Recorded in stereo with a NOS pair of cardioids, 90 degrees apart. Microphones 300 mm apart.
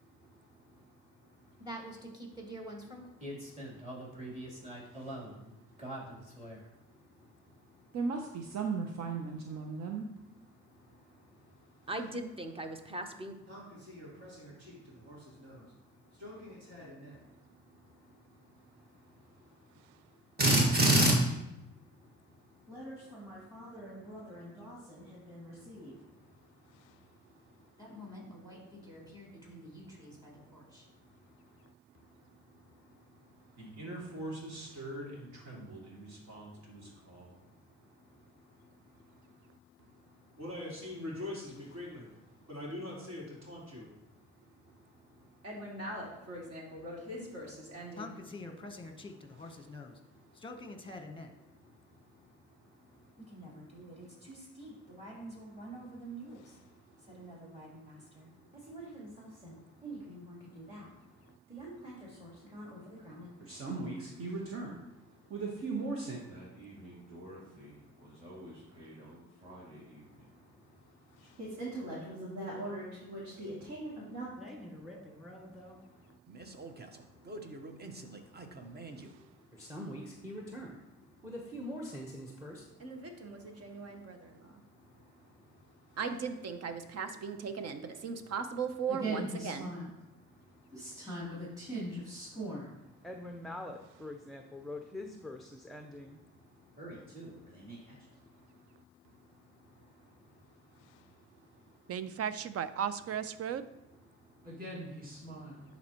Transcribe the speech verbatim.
That was to keep the dear ones from... He had spent all the previous night alone, God knows where. There must be some refinement among them. I did think I was past being... Tom could see her pressing her cheek to the horse's nose, stroking its head and neck. Letters from my father and brother in Dawson had been received. That moment, a white figure appeared between the yew trees by the porch. The inner forces stirred and trembled in response to his call. What I have seen rejoices me greatly, but I do not say it to taunt you. Edwin Mallet, for example, wrote his verses and... Tom could see her pressing her cheek to the horse's nose, stroking its head and neck. We can never do it. It's too steep. The wagons will run over the mules, said another wagon master. As he would have himself said, any greenhorn could do that. The young planter's horse had gone over the ground. For some weeks he returned, with a few more cents. That evening, Dorothy was always paid on Friday evening. His intellect was of that order to which the attainment of knowledge... I need a ripping rub, though. Miss Oldcastle, go to your room instantly. I command you. For some weeks he returned, with a few more cents in his purse. And the victim was a genuine brother-in-law. I did think I was past being taken in, but it seems possible for again, once again. Smiled, this time with a tinge of scorn. Edwin Mallet, for example, wrote his verses ending... Hurry, too, or they may catch it. Manufactured by Oscar S. Rode. Again he smiled,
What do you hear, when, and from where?
1.6 s a woman speaking: 15° right, 1.8 m
3.2 s a man speaking: 20° right, 3 m
7.9 s a woman speaking: 60° right, 0.7 m
11.9 s a woman speaking: 20° right, 0.8 m
13.5 s a man speaking: 55° right, 3.5 m
20.4 s a drill: 30° right, 1.8 m
22.7 s a woman speaking: 10° right, 2.5 m
27.8 s a woman speaking: 10° right, 4 m
33.6 s a man speaking: 70° right, 2.5 m
40.4 s a man speaking: 65° right, 3.5 m
45.4 s a woman speaking: 50° right, 2.5 m
48.0 s a man speaking: 15° left, 1.0 m
53.2 s a woman speaking: 20° right, 4 m
58.5 s a woman speaking: 20° right, 2 m
63.4 s a man speaking: 45° right, 1.2 m
66.3 s a man speaking: 25° right, 3.5 m
71.4 s a woman speaking: 60° right, 2.5 m
74.4 s a man speaking: straight ahead, 2 m
76.3 s a man speaking: 35° right, 1.1 m
79.5 s a man speaking: 10° right, 1.0 m
82.8 s a woman speaking: 50° right, 1.2 m
86.0 s a woman speaking: 55° right, 0.8 m
88.9 s a woman speaking: 10° right, 3 m
93.0 s a woman speaking: straight ahead, 0.5 m
96.8 s a man speaking: 30° right, 3 m
101.9 s a woman speaking: 55° right, 0.5 m
104.4 s a woman speaking: 30° right, 2 m